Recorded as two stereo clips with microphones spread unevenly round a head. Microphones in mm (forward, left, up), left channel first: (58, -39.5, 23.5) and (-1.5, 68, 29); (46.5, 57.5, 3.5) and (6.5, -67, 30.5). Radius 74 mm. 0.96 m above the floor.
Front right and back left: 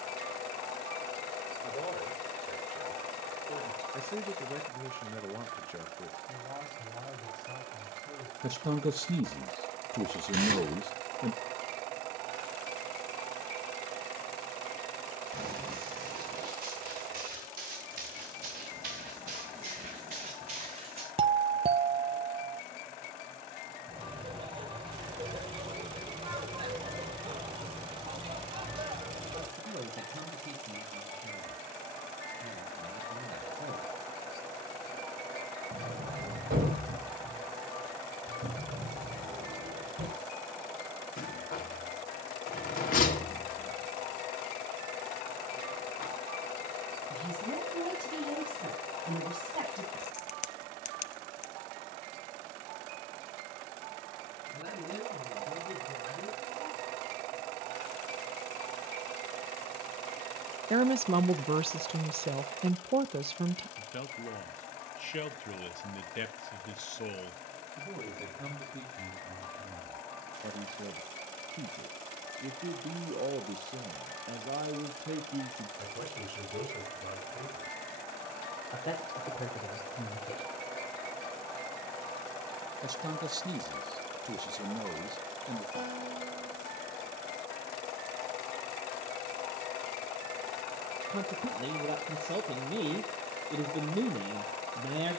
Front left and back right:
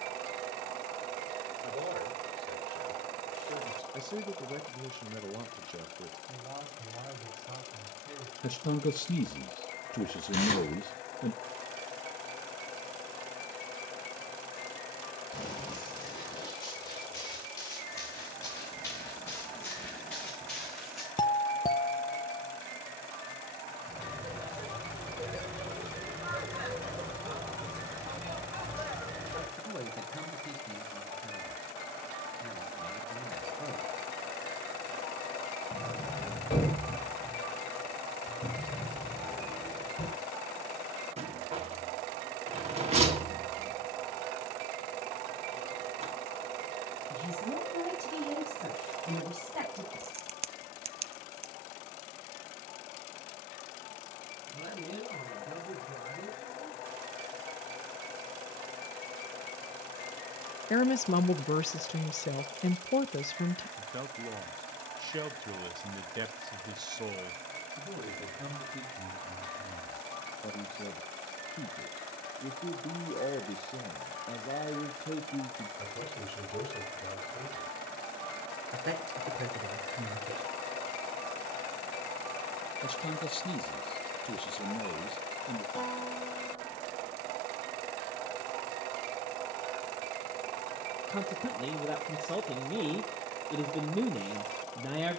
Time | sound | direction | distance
1.6 | a man speaking | 105° right | 3.5 m
3.9 | a man speaking | 170° right | 1.2 m
6.3 | a man speaking | 175° right | 4 m
8.4 | a man speaking | 75° left | 0.8 m
10.3 | tearing paper | 120° left | 4.5 m
15.3 | running footsteps | 135° left | 7.5 m
21.2 | a doorbell | 100° left | 0.8 m
23.9 | laughter | 175° left | 4.5 m
29.6 | a man speaking | 150° left | 2.5 m
35.7 | a sliding door | 135° left | 6.5 m
41.2 | a rattle | 65° right | 1.8 m
47.1 | a woman speaking | straight behind | 7 m
49.9 | a crack | 60° right | 0.5 m
54.5 | a woman speaking | 130° left | 9 m
60.7 | a woman speaking | 80° left | 0.6 m
63.8 | a man speaking | 45° right | 0.9 m
67.8 | a man speaking | 175° right | 5.5 m
70.4 | a man speaking | 120° left | 0.9 m
75.8 | a man speaking | 120° left | 5 m
78.7 | a man speaking | 115° right | 2.5 m
82.8 | a man speaking | 65° left | 1.0 m
85.8 | a guitar | 125° left | 9 m
91.1 | a man speaking | 160° left | 1.3 m